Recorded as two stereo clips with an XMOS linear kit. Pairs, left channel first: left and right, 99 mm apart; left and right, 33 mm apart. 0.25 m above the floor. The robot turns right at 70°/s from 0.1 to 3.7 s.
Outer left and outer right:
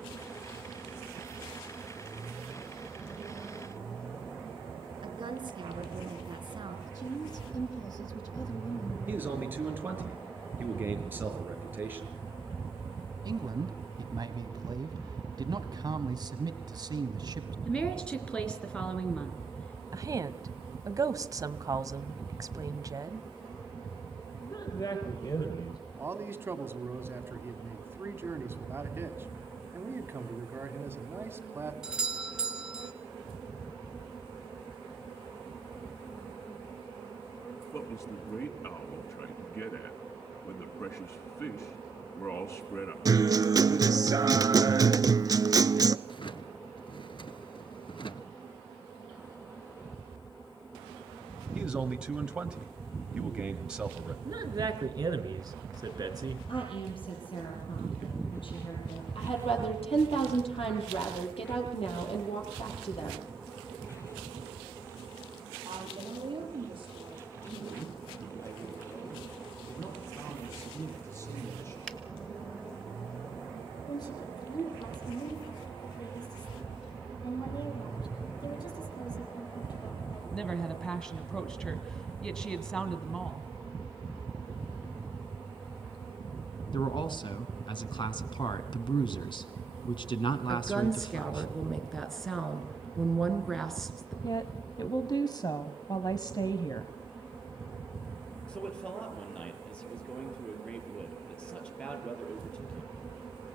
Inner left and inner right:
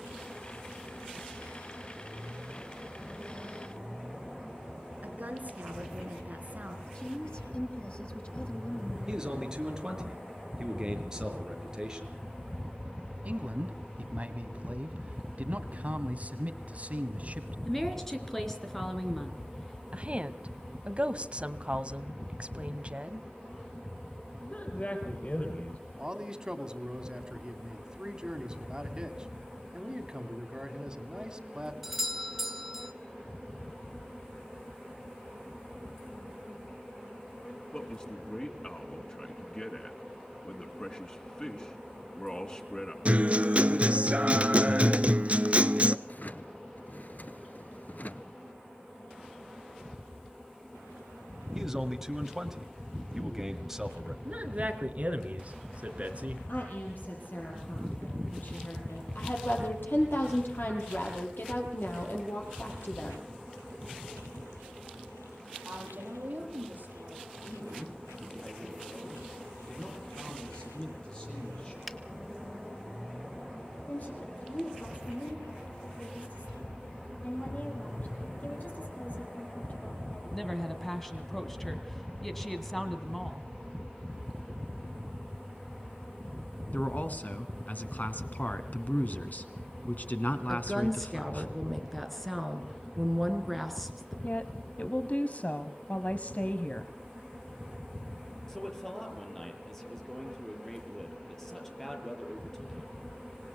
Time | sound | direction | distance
5.0 | a woman speaking | 50° right (ahead or behind) | 4 m
6.9 | a woman speaking | 40° left (ahead or behind) | 4 m
9.1 | a man speaking | 20° right (ahead or behind) | 5 m
13.2 | a man speaking | 45° right (ahead or behind) | 1.3 m
17.6 | a woman speaking | 10° left (ahead or behind) | 4 m
19.9 | a woman speaking | 35° right (ahead or behind) | 1.3 m
24.4 | a man speaking | 40° left (ahead or behind) | 5.5 m
26.0 | a man speaking | 25° right (ahead or behind) | 2 m
31.8 | a doorbell | 5° right (ahead or behind) | 1.4 m
37.7 | a man speaking | 30° left (ahead or behind) | 2.5 m
43.0 | a guitar | 40° right (ahead or behind) | 0.7 m
46.1 | a drawer | 55° left (ahead or behind) | 1.1 m
51.5 | a man speaking | 10° right (ahead or behind) | 1.5 m
54.2 | a man speaking | 40° right (ahead or behind) | 4 m
56.5 | a woman speaking | 60° left (ahead or behind) | 7 m
59.1 | a woman speaking | 75° left (ahead or behind) | 8 m
65.6 | a woman speaking | 55° right (ahead or behind) | 9 m
67.4 | a man speaking | 25° left (ahead or behind) | 8.5 m
71.9 | a finger snap | 5° left (ahead or behind) | 2 m
73.9 | a woman speaking | 45° left (ahead or behind) | 7 m
80.3 | a woman speaking | 5° left (ahead or behind) | 1.7 m
86.7 | a man speaking | 55° left (ahead or behind) | 2.5 m
90.5 | a woman speaking | 5° left (ahead or behind) | 3 m
94.2 | a woman speaking | 45° left (ahead or behind) | 1.4 m
98.5 | a man speaking | 10° left (ahead or behind) | 5 m